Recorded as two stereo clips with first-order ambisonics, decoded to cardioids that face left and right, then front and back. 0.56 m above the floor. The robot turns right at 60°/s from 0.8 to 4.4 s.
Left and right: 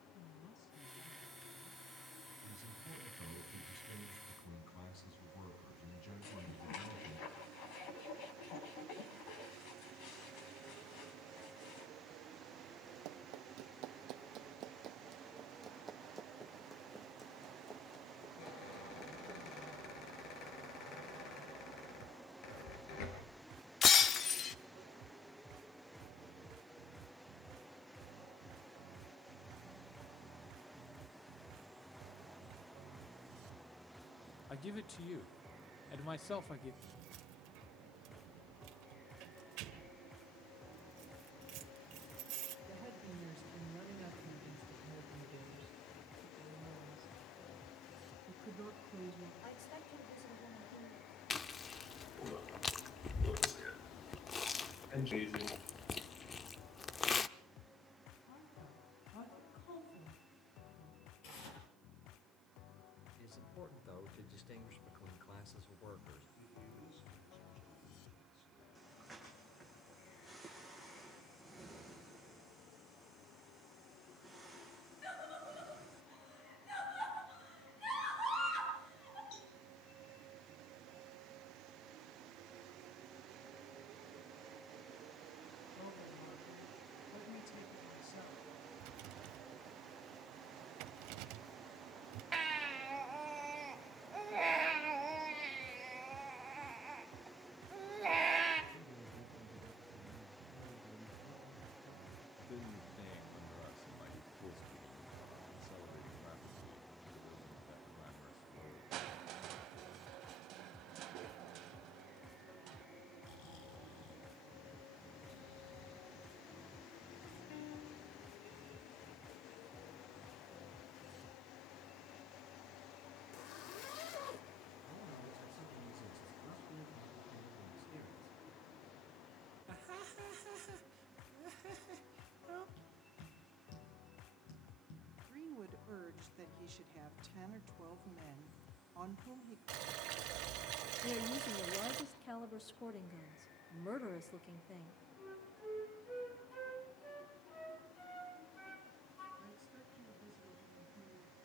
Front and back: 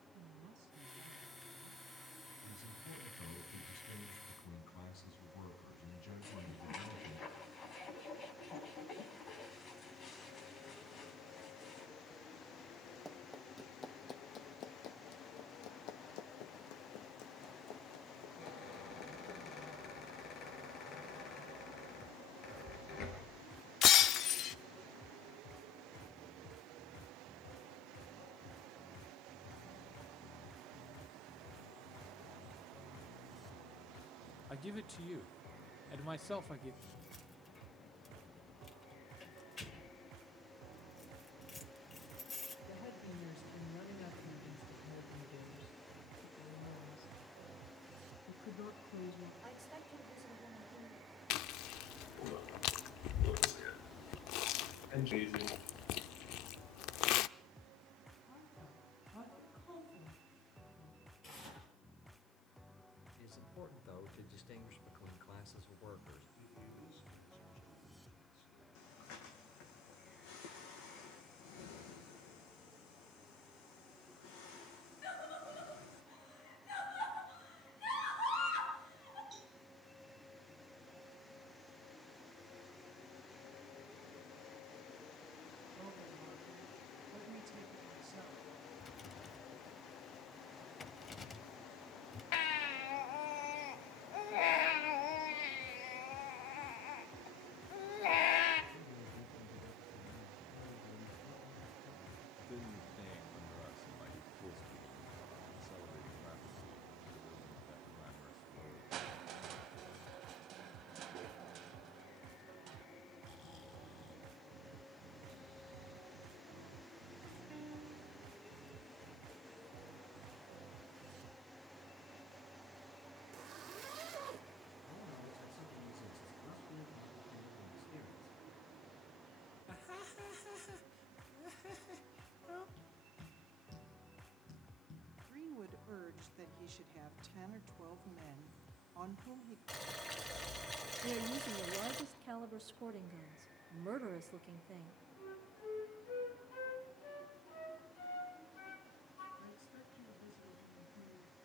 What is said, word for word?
It is important, though, that we distinguish between classes of workers in juggling the development. I give it to you, and myself I give you. The headbangers came running up and against the Pelican Games. They were He could not close one. I expected it was a woman. And Jesus. It is important, though, to distinguish between classes of workers. Let me take it myself. Didn't stand under us in like full speed, accelerating rapidly to that glamorous road. Greenwood urged that he should have ten or twelve men on whom he They are using the largest caliber sporting guns. Murderous looking thing.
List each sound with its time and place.
0.1 s a woman speaking: 150° left, 4.5 m; by 2.3 s 120° right, 4.5 m
2.4 s a man speaking: 75° right, 6 m; by 7.2 s 45° left, 6 m
6.2 s dishes clattering: 60° left, 2.5 m
13.1 s running footsteps: 90° right, 1.4 m; by 19.4 s 15° left, 3 m
18.4 s a squeak: 55° left, 4 m
23.8 s breaking glass: 35° left, 0.5 m
34.5 s a man speaking: 70° left, 0.8 m
36.8 s keys jangling: 70° right, 1.5 m
42.7 s a woman speaking: 10° right, 2.5 m
46.2 s a woman speaking: straight ahead, 5 m
49.4 s a woman speaking: 90° left, 4 m
51.3 s chewing: 20° left, 0.6 m
58.3 s a woman speaking: 75° left, 5.5 m
61.2 s tearing paper: 70° left, 8.5 m
63.2 s a man speaking: 40° left, 2 m
66.4 s a man speaking: 40° left, 9.5 m
68.8 s breathing: 5° left, 5.5 m
75.0 s a scream: 35° left, 10 m
79.3 s a cowbell: 110° left, 8.5 m
85.8 s a man speaking: 110° left, 4 m
88.8 s a rattle: 70° right, 0.9 m
92.3 s a baby crying: 10° right, 1.4 m
98.7 s a man speaking: 20° left, 4 m
102.4 s a man speaking: 70° left, 0.7 m
108.9 s crushing: 130° right, 0.7 m
113.2 s snoring: 55° left, 3.5 m
117.5 s a piano: 95° left, 2 m
123.3 s a zipper: 120° left, 0.7 m
124.9 s a man speaking: 65° left, 6.5 m
129.7 s laughter: 75° right, 1.0 m
132.8 s tapping: 70° left, 7 m
135.2 s a woman speaking: 140° right, 1.3 m
139.7 s boiling: 85° right, 2.0 m
141.0 s a woman speaking: 150° left, 1.2 m
145.2 s a flute: 20° left, 7.5 m
149.4 s a woman speaking: 15° right, 6.5 m